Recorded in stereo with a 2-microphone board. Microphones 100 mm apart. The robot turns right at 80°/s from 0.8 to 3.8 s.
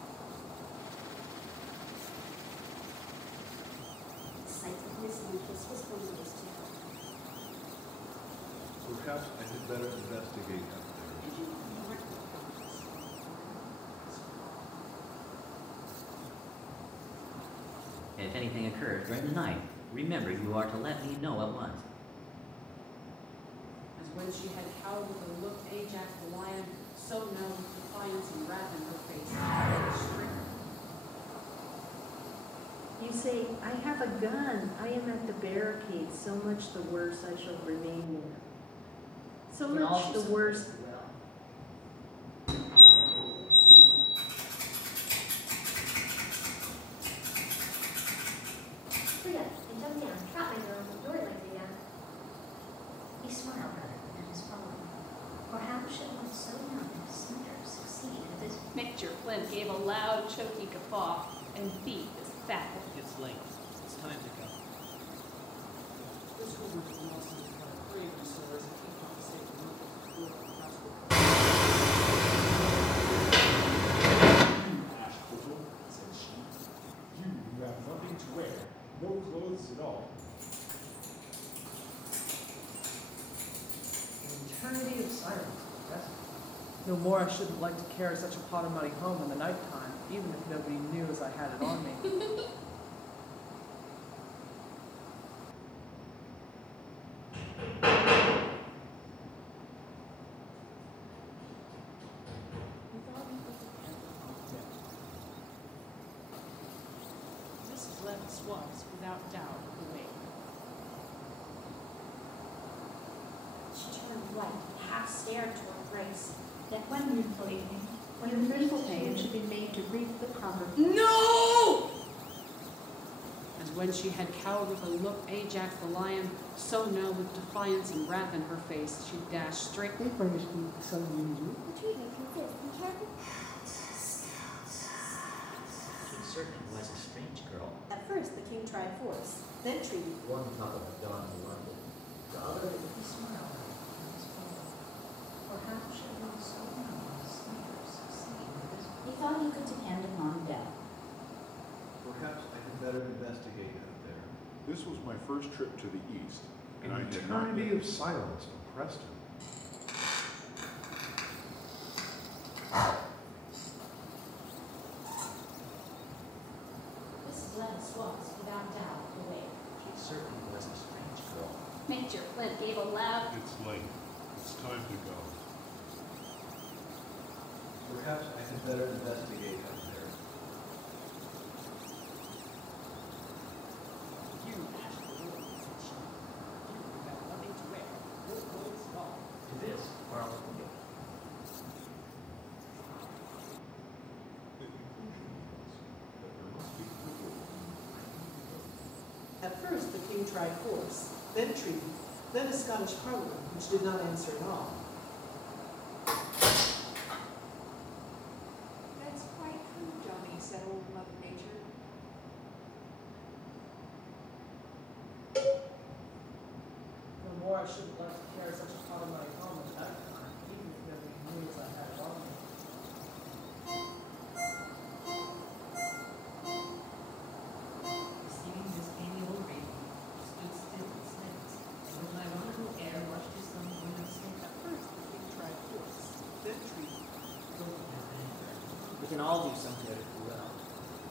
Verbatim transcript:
Perhaps I had better investigate up there. Did you work with doctors? If anything occurs during the night, remember you are to let me know at once. As when she had howled with a look Ajax the lion, so now with defiance and wrath in her face, you say, I have a gun. I am at the barricade. So much the worse I shall remain there. So much the worse. He smiled at it and is following. Perhaps it was so young that Cinder succeeded at this. Major Flint gave a loud, choky guffaw and beat his fat. It's late. It's time to go. This was with the loss of the brave resource. Ash Kotal, said she. You who have nothing to wear, no clothes at all. An eternity of silence, yes. No more I shouldn't like to carry such a pot of money home in the night time, even if nobody knew as I had it on me. Missus Levis was, without doubt, awake. She turned white and half stared toward Grace. That when ruefully, when the rueful payment should be made to reap the proper. No! As when she had cowered with a look Ajax the lion, so now with defiance and wrath in her face, she dashed straight. They furnished me with some news. The treatment consists in careful. She certainly was a strange girl. At first, the king tried force, then treaty. One couple had gone to London. The other, he smiled at it and was followed. Perhaps she was so young that Cinder succeeded at this. He thought he could depend upon death. Perhaps I had better investigate out there. This was my first trip to the east, and an eternity of silence oppressed him. Missus Levis was, without doubt, awake. She certainly was a strange girl. Major Flint gave a loud. It's late. It's time to go. Perhaps I had better investigate out there. You, Ash Kotal, said she. You who have nothing to wear, no clothes at all. To this, Carl will go. The conclusion was that there must be little in. At first, the king tried force, then treaty, then a Scottish parliament, which did not answer at all. That's quite true, Johnny, said old Mother Nature. No more I shouldn't like to carry such a pot of money home at night time, even if nobody knew as I had it on me. Receiving this amiable greeting, stood still in silence, and with an ironical air watched his son go to sleep. At first, the king tried force, then treaty. We can all do some good if we will.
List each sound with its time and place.
4.4 s a woman speaking: 10° right (ahead or behind), 3 m
8.9 s a man speaking: 15° right (ahead or behind), 1.0 m
11.2 s a woman speaking: 10° right (ahead or behind), 3.5 m
18.2 s a man speaking: 10° right (ahead or behind), 0.9 m
24.0 s a woman speaking: 20° right (ahead or behind), 3 m
29.3 s a whoosh: 40° left (ahead or behind), 3.5 m
33.0 s a woman speaking: 20° right (ahead or behind), 0.9 m
39.6 s a man speaking: 45° right (ahead or behind), 2.5 m
42.5 s a fire alarm: 30° right (ahead or behind), 2.5 m
44.1 s scissors: 50° left (ahead or behind), 2.5 m
49.2 s a woman speaking: 25° left (ahead or behind), 2.5 m
53.2 s a woman speaking: 10° left (ahead or behind), 3 m
58.8 s a woman speaking: 10° right (ahead or behind), 0.8 m
62.9 s a man speaking: centre (ahead or behind), 0.6 m
66.4 s a woman speaking: 50° left (ahead or behind), 1.2 m
71.1 s hammering: 5° right (ahead or behind), 0.8 m
74.5 s a man speaking: 50° left (ahead or behind), 1.7 m
80.2 s keys jangling: 45° left (ahead or behind), 3 m
84.2 s a man speaking: 5° right (ahead or behind), 3 m
86.8 s a woman speaking: 15° left (ahead or behind), 0.6 m
91.6 s a giggle: centre (ahead or behind), 1.7 m
97.3 s hammering: 15° left (ahead or behind), 3.5 m
102.9 s a woman speaking: 20° left (ahead or behind), 3 m
107.7 s a woman speaking: 5° right (ahead or behind), 0.7 m
113.7 s a woman speaking: 55° left (ahead or behind), 2.0 m
116.9 s a woman speaking: 15° right (ahead or behind), 2.5 m
118.2 s a woman speaking: 15° left (ahead or behind), 1.1 m
120.8 s a shout: centre (ahead or behind), 0.9 m
123.6 s a woman speaking: 5° left (ahead or behind), 0.7 m
130.0 s a man speaking: 10° left (ahead or behind), 0.6 m
131.7 s a woman speaking: 35° right (ahead or behind), 0.8 m
133.2 s whispering: 10° left (ahead or behind), 2 m
136.1 s a man speaking: 5° right (ahead or behind), 1.6 m
137.9 s a woman speaking: 40° right (ahead or behind), 1.0 m
140.2 s a man speaking: 55° right (ahead or behind), 2.5 m
142.9 s a woman speaking: 55° left (ahead or behind), 2.5 m
149.0 s a woman speaking: 55° left (ahead or behind), 3 m
152.0 s a man speaking: 40° right (ahead or behind), 1.4 m
154.7 s a man speaking: 20° left (ahead or behind), 0.7 m
156.8 s a man speaking: 10° right (ahead or behind), 0.9 m
159.4 s a squeak: 60° left (ahead or behind), 1.2 m
162.7 s breathing: 35° left (ahead or behind), 0.5 m
165.0 s a squeak: 60° right (ahead or behind), 0.9 m
167.2 s a woman speaking: 45° left (ahead or behind), 2 m
169.8 s a man speaking: 35° right (ahead or behind), 1.0 m
171.9 s a woman speaking: 30° left (ahead or behind), 0.8 m
173.3 s a man speaking: 10° left (ahead or behind), 0.8 m
177.9 s a man speaking: 35° left (ahead or behind), 3 m
184.4 s a man speaking: 5° left (ahead or behind), 0.9 m
189.5 s a man speaking: 20° left (ahead or behind), 4 m
194.6 s a man speaking: 45° left (ahead or behind), 1.6 m
199.4 s a woman speaking: 30° left (ahead or behind), 1.5 m
206.1 s a crack: 20° left (ahead or behind), 3.5 m
209.0 s a woman speaking: 25° left (ahead or behind), 1.4 m
215.3 s a cowbell: 15° left (ahead or behind), 1.4 m
217.2 s a woman speaking: 70° right (ahead or behind), 2.0 m
223.7 s a ringtone: 10° right (ahead or behind), 3 m
228.2 s a man speaking: centre (ahead or behind), 3 m
234.4 s a woman speaking: 25° right (ahead or behind), 0.7 m
237.6 s a man speaking: 20° left (ahead or behind), 2 m
239.0 s a man speaking: 30° right (ahead or behind), 0.7 m